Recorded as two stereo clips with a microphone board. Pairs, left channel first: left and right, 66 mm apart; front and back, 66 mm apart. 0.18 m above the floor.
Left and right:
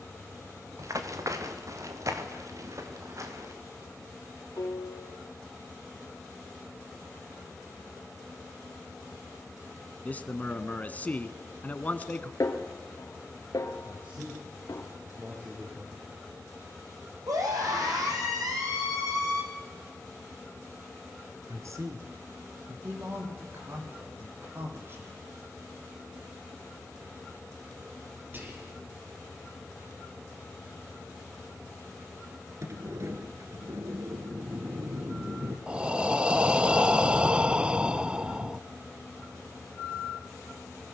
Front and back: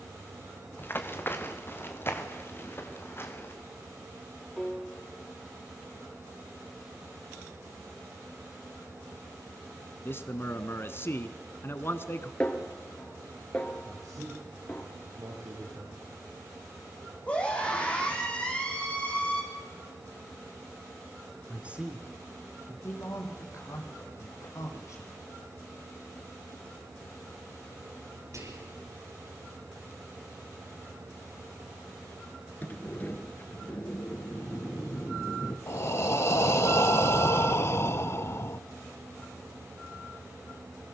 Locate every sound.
0.8 s running footsteps: 55° right, 3 m; by 3.5 s 50° right, 4.5 m
4.6 s a piano: 85° left, 3 m
10.1 s a man speaking: 35° left, 1.6 m
12.4 s a snare drum: 70° left, 3 m
13.8 s a man speaking: 155° right, 10 m
17.3 s a scream: 70° right, 8.5 m
21.5 s a man speaking: 110° right, 3 m
22.8 s a man speaking: 35° right, 6.5 m
28.3 s whispering: 145° right, 5 m
32.6 s a sliding door: 55° right, 2 m
35.7 s breathing: 20° right, 0.6 m